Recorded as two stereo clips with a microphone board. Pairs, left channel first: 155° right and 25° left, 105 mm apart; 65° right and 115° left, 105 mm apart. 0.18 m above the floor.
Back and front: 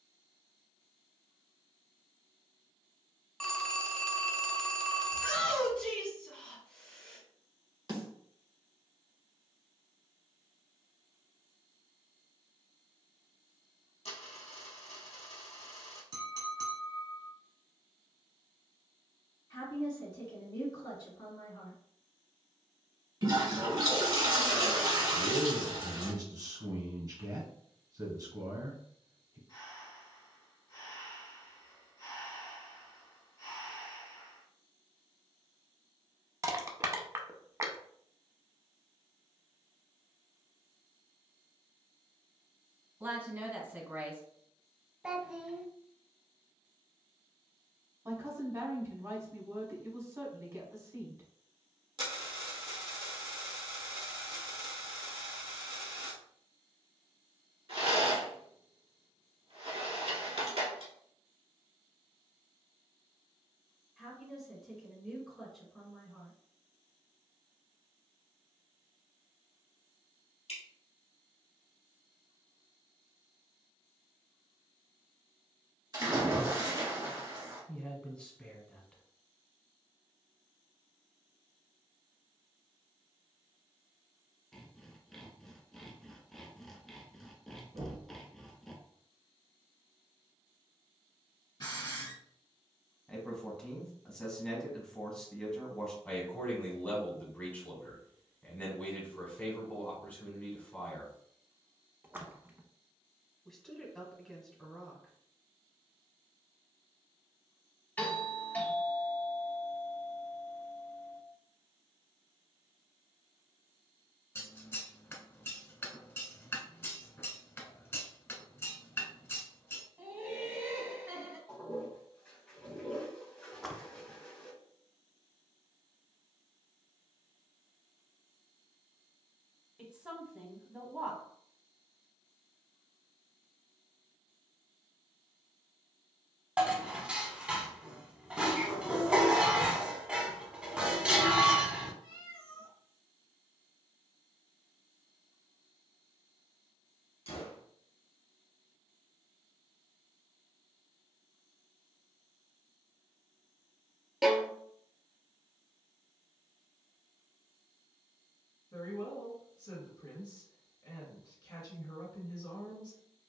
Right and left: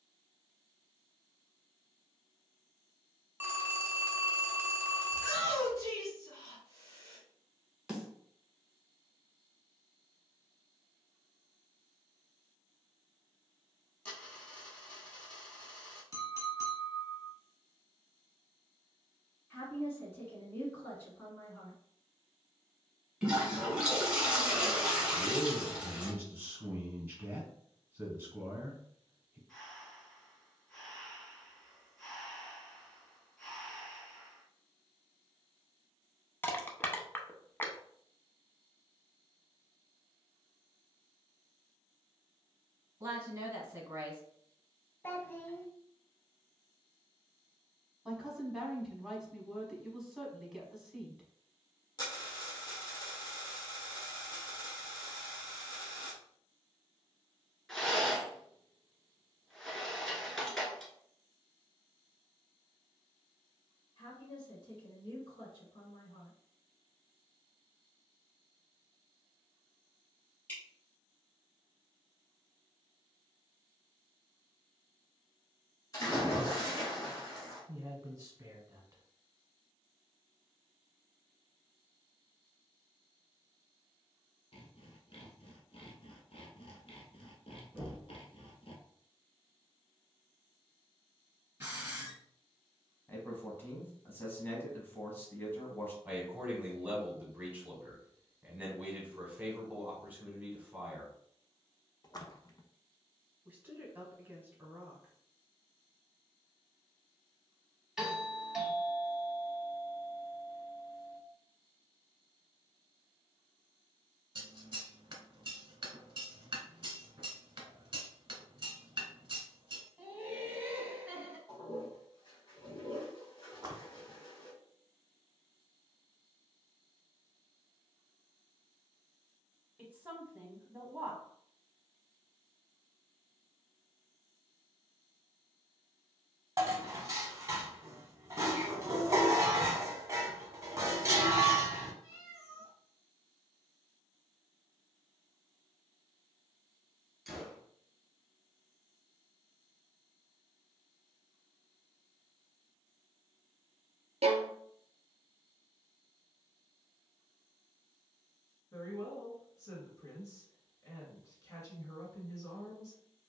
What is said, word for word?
Oh, jeez. Happiness had taken a new clutch upon my heart. "Well, Mister Swange Cat," said the squire. "Glad to know that," said Grace. "Betty." "My cousin Barrington writes me word that you will certainly get the seat." Happiness had taken a new clutch upon my heart. He had been spared that. April fourteenth, assassinated at Ford's Theater, Washington. I accordingly leveled the breech loader and then waited for a favorable opportunity to fire. We stood it up against a rock. It's something that what? "Very well," said the prince, and, catching her up in his arms,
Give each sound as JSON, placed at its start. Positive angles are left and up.
{"t": 3.4, "sound": "a phone ringing", "azimuth_deg": 125, "distance_m": 0.6}
{"t": 5.1, "sound": "a shout", "azimuth_deg": -85, "distance_m": 1.8}
{"t": 7.9, "sound": "a snare drum", "azimuth_deg": 30, "distance_m": 1.6}
{"t": 14.1, "sound": "a dropped coin", "azimuth_deg": -145, "distance_m": 1.8}
{"t": 16.1, "sound": "a clink", "azimuth_deg": 60, "distance_m": 1.2}
{"t": 19.5, "sound": "a woman speaking", "azimuth_deg": -130, "distance_m": 1.8}
{"t": 23.2, "sound": "a toilet flushing", "azimuth_deg": 40, "distance_m": 1.5}
{"t": 25.1, "sound": "a man speaking", "azimuth_deg": 55, "distance_m": 1.3}
{"t": 29.5, "sound": "breathing", "azimuth_deg": -145, "distance_m": 2.0}
{"t": 36.4, "sound": "crushing", "azimuth_deg": -10, "distance_m": 0.6}
{"t": 43.0, "sound": "a woman speaking", "azimuth_deg": 70, "distance_m": 1.4}
{"t": 45.0, "sound": "a child speaking", "azimuth_deg": -45, "distance_m": 0.6}
{"t": 48.0, "sound": "a woman speaking", "azimuth_deg": 30, "distance_m": 1.1}
{"t": 52.0, "sound": "a dropped coin", "azimuth_deg": -15, "distance_m": 1.7}
{"t": 57.7, "sound": "a rattle", "azimuth_deg": 20, "distance_m": 1.2}
{"t": 64.0, "sound": "a woman speaking", "azimuth_deg": -65, "distance_m": 1.5}
{"t": 70.5, "sound": "dripping", "azimuth_deg": -140, "distance_m": 1.7}
{"t": 75.9, "sound": "a splash", "azimuth_deg": -20, "distance_m": 1.6}
{"t": 77.7, "sound": "a man speaking", "azimuth_deg": 135, "distance_m": 1.4}
{"t": 84.5, "sound": "sawing", "azimuth_deg": -70, "distance_m": 0.8}
{"t": 87.7, "sound": "knocking", "azimuth_deg": 30, "distance_m": 1.7}
{"t": 91.6, "sound": "a hiss", "azimuth_deg": 170, "distance_m": 1.7}
{"t": 93.1, "sound": "a man speaking", "azimuth_deg": -90, "distance_m": 1.0}
{"t": 96.0, "sound": "a man speaking", "azimuth_deg": 155, "distance_m": 1.2}
{"t": 102.0, "sound": "a splash", "azimuth_deg": -40, "distance_m": 0.6}
{"t": 103.5, "sound": "a woman speaking", "azimuth_deg": 125, "distance_m": 1.2}
{"t": 108.0, "sound": "a doorbell", "azimuth_deg": -175, "distance_m": 1.6}
{"t": 114.3, "sound": "scissors", "azimuth_deg": 140, "distance_m": 0.8}
{"t": 120.0, "sound": "laughter", "azimuth_deg": 65, "distance_m": 1.1}
{"t": 121.5, "sound": "a toilet flushing", "azimuth_deg": -85, "distance_m": 1.4}
{"t": 123.5, "sound": "a splash", "azimuth_deg": 115, "distance_m": 0.6}
{"t": 129.8, "sound": "a woman speaking", "azimuth_deg": 80, "distance_m": 1.0}
{"t": 136.6, "sound": "dishes clattering", "azimuth_deg": 90, "distance_m": 0.7}
{"t": 142.0, "sound": "a cat meowing", "azimuth_deg": -115, "distance_m": 1.1}
{"t": 147.3, "sound": "a gunshot", "azimuth_deg": -155, "distance_m": 1.0}
{"t": 154.2, "sound": "a violin", "azimuth_deg": 110, "distance_m": 0.5}
{"t": 158.7, "sound": "a woman speaking", "azimuth_deg": -120, "distance_m": 1.9}